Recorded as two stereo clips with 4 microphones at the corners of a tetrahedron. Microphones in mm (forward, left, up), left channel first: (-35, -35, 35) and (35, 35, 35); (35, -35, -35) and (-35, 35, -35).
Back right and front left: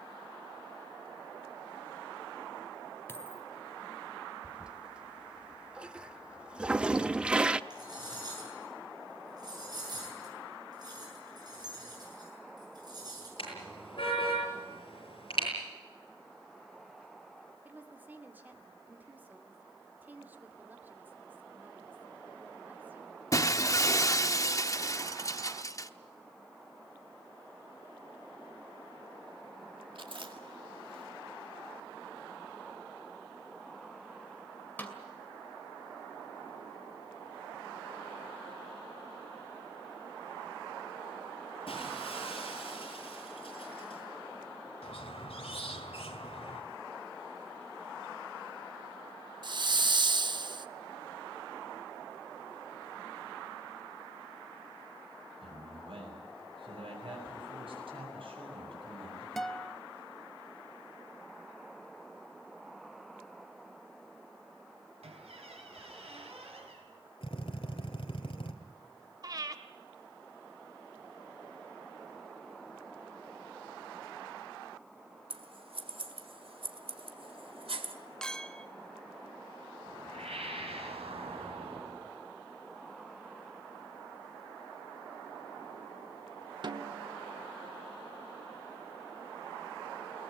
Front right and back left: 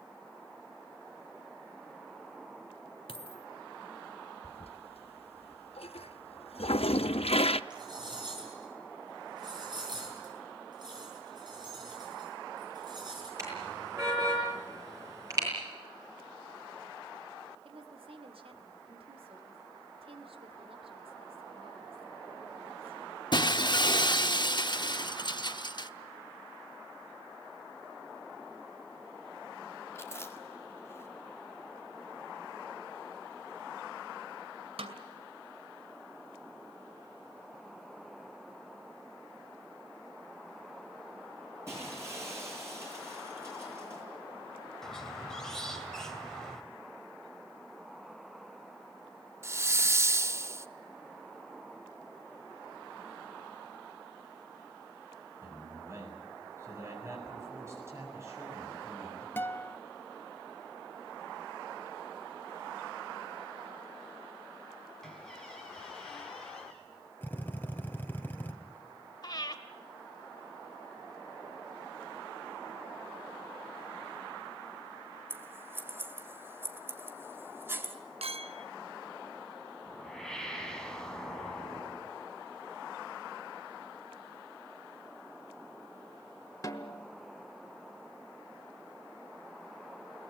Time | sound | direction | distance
3.1 | a dropped coin | 70° right | 1.4 m
4.4 | a toilet flushing | 35° right | 0.6 m
7.7 | cutlery clinking | 95° left | 7.5 m
13.4 | a car horn | 165° right | 8.5 m
17.6 | a woman speaking | 115° left | 2 m
23.3 | breaking glass | 85° right | 0.8 m
29.9 | chewing | 20° left | 2 m
34.8 | a snare drum | 155° left | 2.5 m
41.7 | breaking glass | 160° right | 9.5 m
44.8 | a squeak | 130° right | 2 m
49.4 | a hiss | 75° left | 0.6 m
55.4 | a man speaking | 75° left | 7.5 m
59.4 | a guitar | 55° right | 0.7 m
65.0 | a squeak | 40° left | 5 m
67.2 | a drill | 115° right | 1.8 m
69.2 | breathing | straight ahead | 1.2 m
75.3 | scissors | 70° left | 1.7 m
78.2 | a clink | 145° left | 0.7 m
79.8 | a whoosh | 40° left | 3 m
86.6 | a snare drum | 10° left | 1.3 m